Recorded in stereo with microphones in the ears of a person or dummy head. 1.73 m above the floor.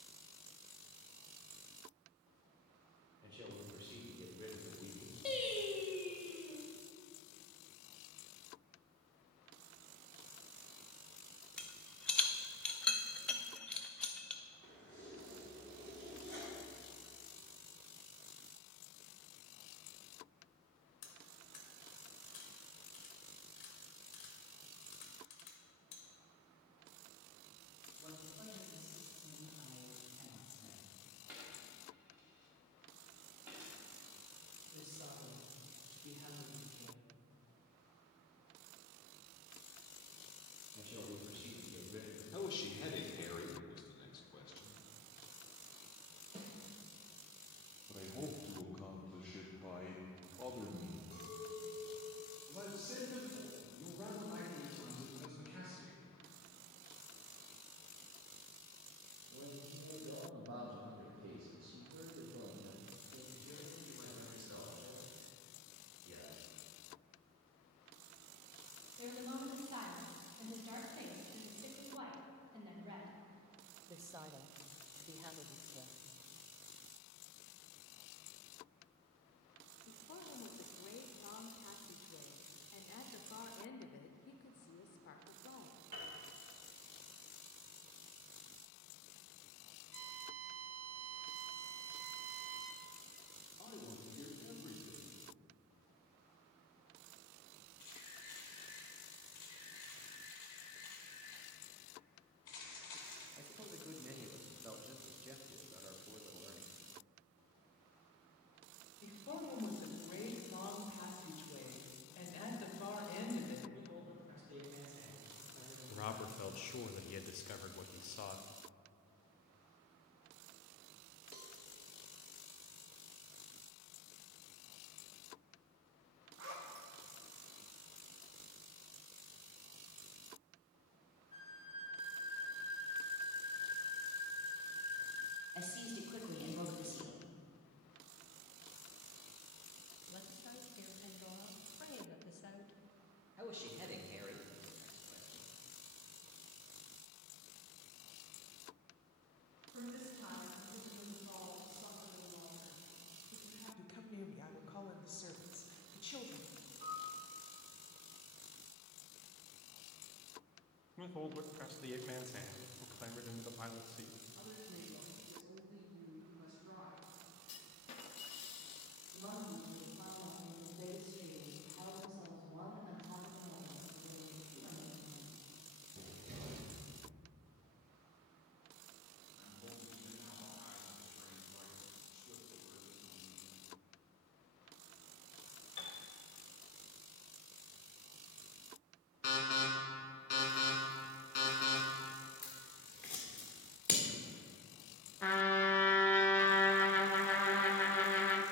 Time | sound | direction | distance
3.2 | a man speaking | 25° right (ahead or behind) | 1.4 m
5.2 | singing | 5° right (ahead or behind) | 1.6 m
11.6 | a rattle | 5° left (ahead or behind) | 0.5 m
14.6 | keys jangling | 45° right (ahead or behind) | 2.5 m
21.0 | cutlery clinking | 30° left (ahead or behind) | 0.9 m
28.0 | a man speaking | 30° right (ahead or behind) | 2.5 m
31.3 | a dropped coin | 10° right (ahead or behind) | 2 m
34.7 | a woman speaking | 45° right (ahead or behind) | 1.9 m
40.8 | a man speaking | 15° right (ahead or behind) | 2 m
42.3 | a man speaking | 25° left (ahead or behind) | 1.2 m
46.4 | a snare drum | 30° right (ahead or behind) | 1.3 m
47.9 | a man speaking | 10° left (ahead or behind) | 0.8 m
51.1 | a clink | 40° left (ahead or behind) | 2 m
52.5 | a man speaking | centre (ahead or behind) | 1.6 m
59.3 | a man speaking | 70° right (ahead or behind) | 1.1 m
63.3 | a man speaking | 75° right (ahead or behind) | 2.5 m
69.0 | a woman speaking | 25° right (ahead or behind) | 1.9 m
73.9 | a woman speaking | 15° right (ahead or behind) | 0.5 m
79.9 | a woman speaking | 55° left (ahead or behind) | 0.6 m
85.9 | a piano | 55° right (ahead or behind) | 2 m
89.9 | a violin | 75° right (ahead or behind) | 0.5 m
93.6 | a man speaking | 20° left (ahead or behind) | 1.5 m
97.8 | a camera shutter | 25° left (ahead or behind) | 1.7 m
103.4 | a man speaking | 5° right (ahead or behind) | 0.5 m
109.0 | a woman speaking | 40° left (ahead or behind) | 1.4 m
113.7 | a man speaking | 85° right | 3 m
115.9 | a man speaking | 40° left (ahead or behind) | 0.5 m
121.3 | a cowbell | 50° right (ahead or behind) | 1.1 m
126.4 | a zipper | 70° right (ahead or behind) | 1.3 m
131.3 | a flute | 30° left (ahead or behind) | 2.5 m
135.6 | a woman speaking | 30° right (ahead or behind) | 1.2 m
140.1 | a woman speaking | 65° left (ahead or behind) | 0.9 m
143.4 | a man speaking | 10° right (ahead or behind) | 1.2 m
149.7 | a woman speaking | 70° right (ahead or behind) | 2 m
153.8 | a woman speaking | 25° left (ahead or behind) | 0.7 m
156.8 | a piano | 30° right (ahead or behind) | 2.5 m
161.0 | a man speaking | 5° left (ahead or behind) | 0.7 m
164.4 | a woman speaking | 65° right (ahead or behind) | 1.2 m
167.5 | a clunk | 35° left (ahead or behind) | 0.6 m
169.1 | a woman speaking | 50° right (ahead or behind) | 2 m
176.0 | a cupboard door | 35° right (ahead or behind) | 0.8 m
179.4 | a man speaking | 25° right (ahead or behind) | 2.5 m
185.8 | a piano | 30° left (ahead or behind) | 1.2 m
189.2 | an alarm | 45° left (ahead or behind) | 2.0 m
192.4 | scissors | 10° left (ahead or behind) | 1.6 m
195.2 | a trumpet | 10° left (ahead or behind) | 0.6 m